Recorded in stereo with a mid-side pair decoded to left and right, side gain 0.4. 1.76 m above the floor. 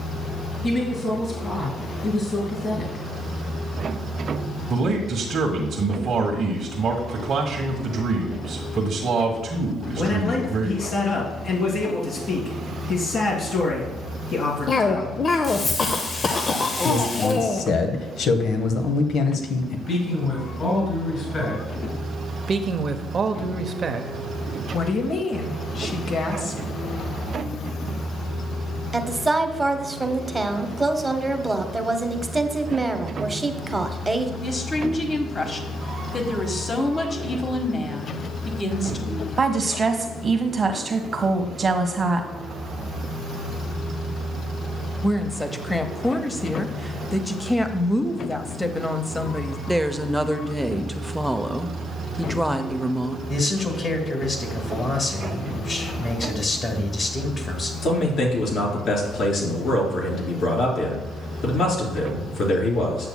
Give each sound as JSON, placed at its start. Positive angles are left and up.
{"t": 0.6, "sound": "a woman speaking", "azimuth_deg": 40, "distance_m": 2.5}
{"t": 4.7, "sound": "a man speaking", "azimuth_deg": -60, "distance_m": 1.4}
{"t": 9.9, "sound": "a man speaking", "azimuth_deg": 70, "distance_m": 2.0}
{"t": 14.7, "sound": "a cough", "azimuth_deg": 40, "distance_m": 0.6}
{"t": 16.9, "sound": "a man speaking", "azimuth_deg": 70, "distance_m": 1.0}
{"t": 19.9, "sound": "a man speaking", "azimuth_deg": 55, "distance_m": 3.5}
{"t": 22.5, "sound": "a man speaking", "azimuth_deg": -50, "distance_m": 0.8}
{"t": 24.7, "sound": "a woman speaking", "azimuth_deg": 55, "distance_m": 1.4}
{"t": 28.9, "sound": "a woman speaking", "azimuth_deg": -20, "distance_m": 1.1}
{"t": 34.4, "sound": "a woman speaking", "azimuth_deg": 35, "distance_m": 1.4}
{"t": 39.4, "sound": "a woman speaking", "azimuth_deg": -40, "distance_m": 1.3}
{"t": 45.0, "sound": "a woman speaking", "azimuth_deg": 15, "distance_m": 0.9}
{"t": 49.7, "sound": "a woman speaking", "azimuth_deg": -10, "distance_m": 0.7}
{"t": 53.3, "sound": "a man speaking", "azimuth_deg": 40, "distance_m": 2.0}
{"t": 57.8, "sound": "a man speaking", "azimuth_deg": 65, "distance_m": 3.0}